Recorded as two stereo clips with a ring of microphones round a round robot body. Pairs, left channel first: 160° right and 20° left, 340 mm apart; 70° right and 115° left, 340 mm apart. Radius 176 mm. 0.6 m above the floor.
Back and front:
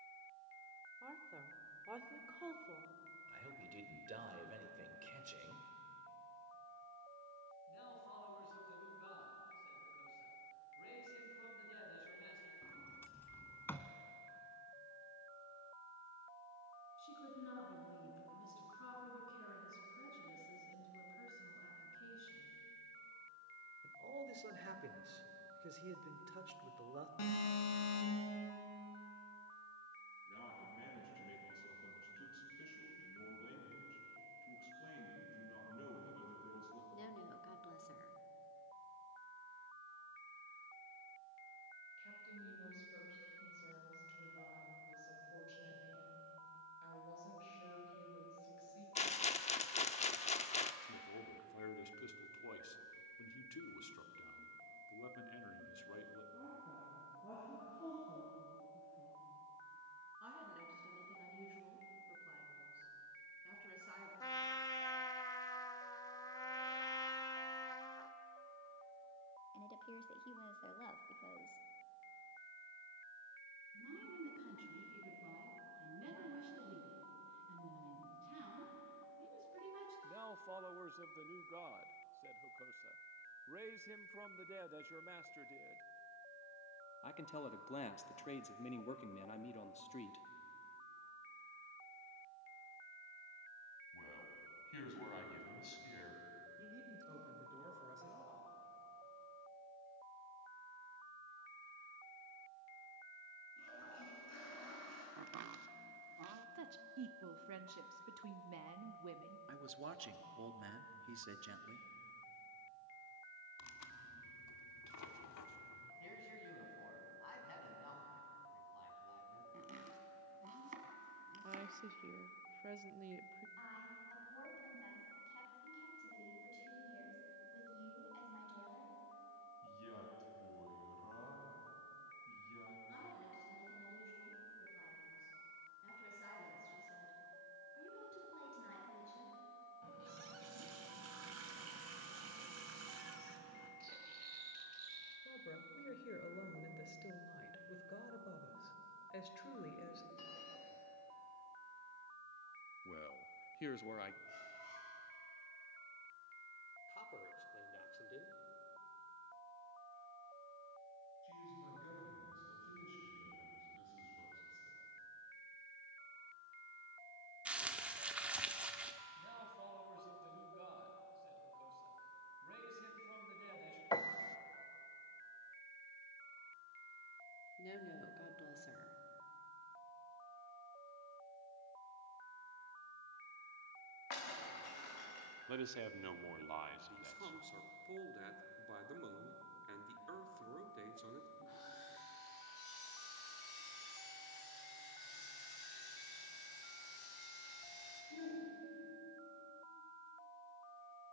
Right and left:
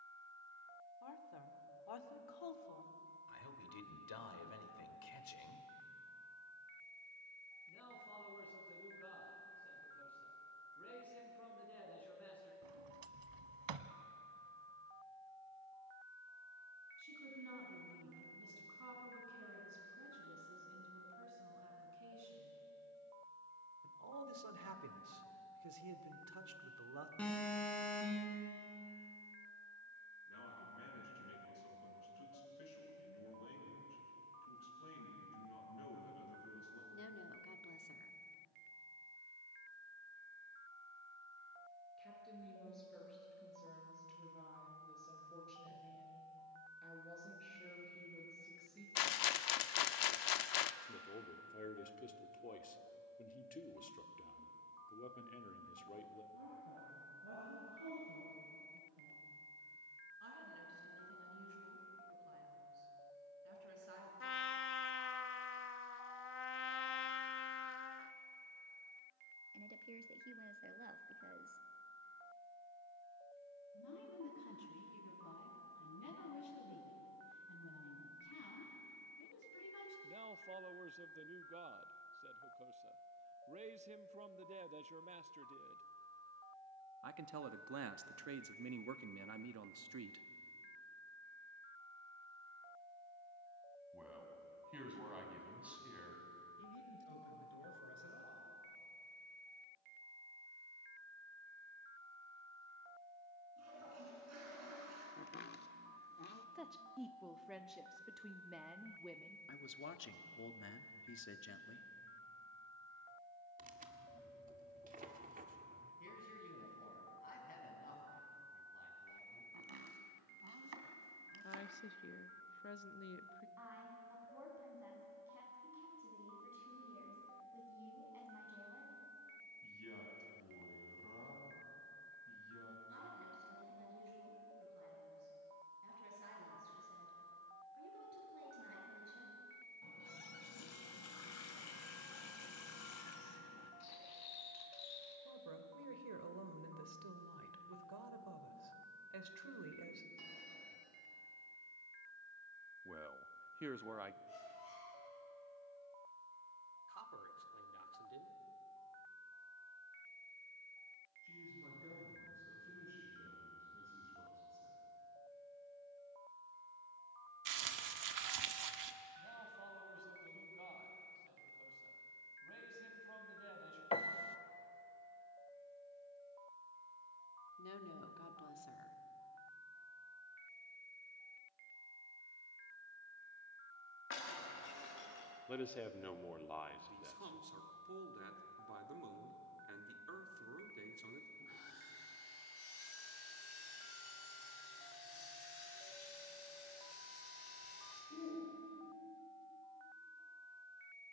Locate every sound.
1.0 s a woman speaking: 65° right, 1.8 m
3.3 s a man speaking: 45° right, 2.5 m
7.7 s a man speaking: 155° right, 7.5 m
12.6 s a sliding door: 120° left, 0.9 m
17.0 s a woman speaking: 145° left, 5.5 m
23.8 s a man speaking: 80° left, 1.9 m
27.2 s an alarm: 155° right, 5.5 m
30.3 s a man speaking: 95° right, 10 m
36.9 s a woman speaking: 110° right, 1.7 m
42.0 s a woman speaking: 155° right, 9.5 m
49.0 s a rattle: 90° right, 0.9 m
50.8 s a man speaking: 130° right, 1.7 m
56.3 s a woman speaking: 120° left, 7.5 m
60.2 s a woman speaking: 110° left, 6.5 m
64.2 s a trumpet: 85° right, 0.9 m
69.5 s a woman speaking: 140° left, 1.0 m
73.7 s a woman speaking: 30° right, 5.5 m
80.0 s a man speaking: 90° left, 0.5 m
87.0 s a man speaking: 140° left, 0.8 m
93.9 s a man speaking: 160° right, 4.5 m
96.6 s a man speaking: 60° right, 7.5 m
103.6 s a toilet flushing: 160° left, 7.5 m
105.2 s chopping: 5° right, 1.3 m
106.5 s a woman speaking: 25° left, 0.9 m
109.5 s a man speaking: 20° right, 1.4 m
113.6 s tearing paper: 175° left, 1.7 m
116.0 s a man speaking: 135° right, 6 m
119.5 s chopping: 90° left, 2.5 m
121.4 s a woman speaking: 30° right, 0.7 m
123.6 s a woman speaking: 165° right, 6.5 m
129.6 s a man speaking: 115° right, 5 m
132.9 s a woman speaking: 145° left, 9 m
139.8 s a running tap: 25° right, 2.5 m
143.8 s cutlery clinking: 45° right, 4.5 m
145.2 s a woman speaking: 140° left, 2 m
150.2 s a bell: 155° left, 6 m
152.8 s a man speaking: 170° right, 0.6 m
154.2 s a squeak: 140° right, 9.5 m
156.9 s a man speaking: 135° left, 1.8 m
161.2 s a man speaking: 165° right, 10 m
167.4 s crumpling: 110° left, 1.4 m
169.2 s a man speaking: 85° left, 5.5 m
173.9 s a piano: 105° right, 0.8 m
177.6 s a woman speaking: 100° right, 1.8 m
184.1 s breaking glass: 125° right, 9.5 m
185.5 s a man speaking: 15° left, 1.2 m
186.9 s a man speaking: 70° left, 1.9 m
191.4 s sawing: 120° right, 9 m
198.1 s a shout: 130° right, 2.5 m